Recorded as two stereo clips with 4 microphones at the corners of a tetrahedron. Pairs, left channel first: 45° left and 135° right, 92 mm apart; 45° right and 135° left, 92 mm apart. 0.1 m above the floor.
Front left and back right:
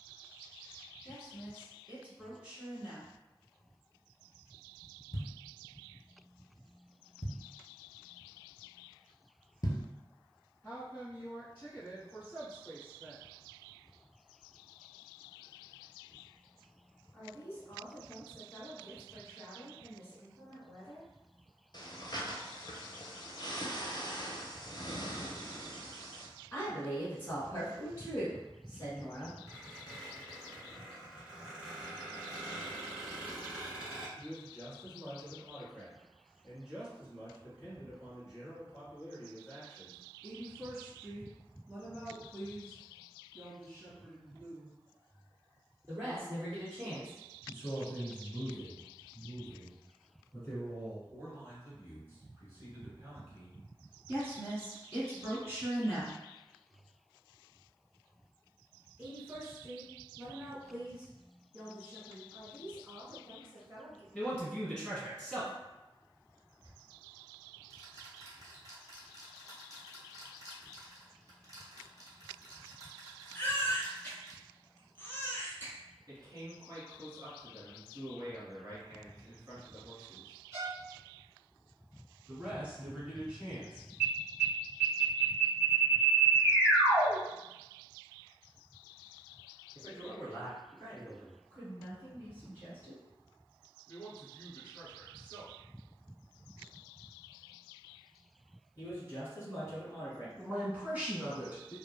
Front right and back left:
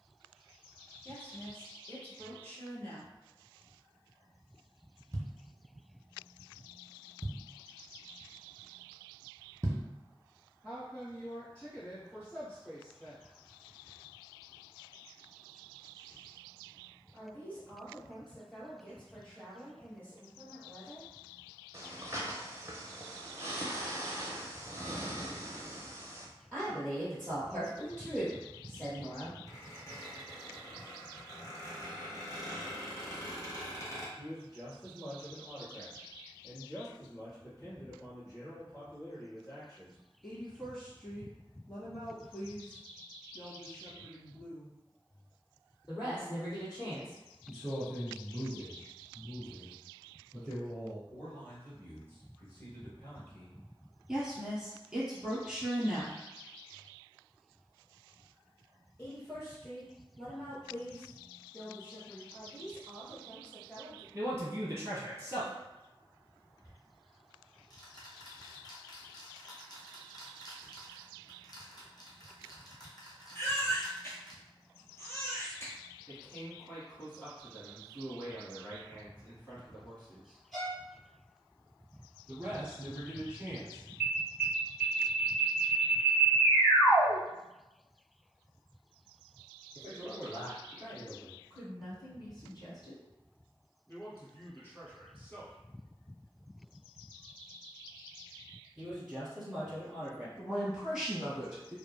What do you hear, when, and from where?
1.1 s a woman speaking: 80° right, 1.2 m
5.1 s a thud: 85° left, 0.5 m
10.6 s a woman speaking: 5° left, 1.5 m
17.1 s a woman speaking: 15° left, 1.8 m
21.7 s breathing: 80° left, 0.6 m
26.5 s a woman speaking: 35° left, 1.2 m
29.5 s a squeak: 60° right, 1.3 m
34.2 s a man speaking: 55° right, 1.8 m
40.2 s a woman speaking: 100° right, 1.7 m
45.9 s a man speaking: 65° right, 1.8 m
47.5 s a man speaking: 65° left, 1.2 m
51.1 s a man speaking: 90° right, 1.2 m
54.1 s a woman speaking: 150° right, 1.2 m
59.0 s a woman speaking: 75° right, 1.6 m
62.3 s a woman speaking: 105° right, 1.1 m
64.1 s a man speaking: 130° left, 1.4 m
66.6 s ticking: 85° right, 1.2 m
73.3 s a baby crying: 5° right, 0.9 m
76.1 s a man speaking: 105° right, 1.6 m
80.5 s a violin: 120° right, 1.8 m
82.3 s a man speaking: 175° left, 1.1 m
84.0 s an alarm: 145° right, 1.8 m
89.8 s a man speaking: 45° left, 1.6 m
91.5 s a woman speaking: 70° right, 1.9 m
93.9 s a man speaking: 5° right, 1.5 m
98.8 s a man speaking: 50° left, 1.5 m
100.4 s a woman speaking: 165° right, 1.2 m